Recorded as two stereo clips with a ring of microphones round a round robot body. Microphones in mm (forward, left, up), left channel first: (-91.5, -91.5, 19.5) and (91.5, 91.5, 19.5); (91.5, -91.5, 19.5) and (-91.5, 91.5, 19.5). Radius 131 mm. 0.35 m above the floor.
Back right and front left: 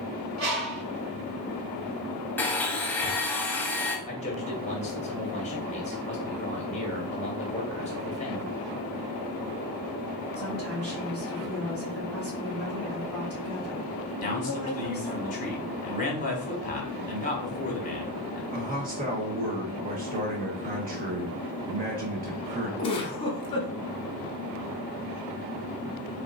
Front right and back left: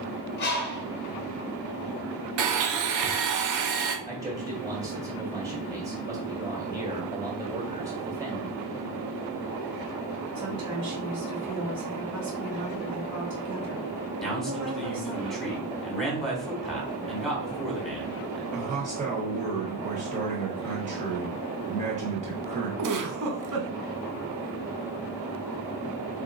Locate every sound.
0.4 s a bird: straight ahead, 0.9 m
2.4 s a blender: 140° left, 0.8 m
4.1 s a man speaking: 160° right, 1.6 m
10.3 s a woman speaking: 90° left, 2.5 m
14.2 s a man speaking: 135° right, 1.4 m
18.5 s a man speaking: 85° left, 1.1 m
22.8 s a giggle: 155° left, 1.0 m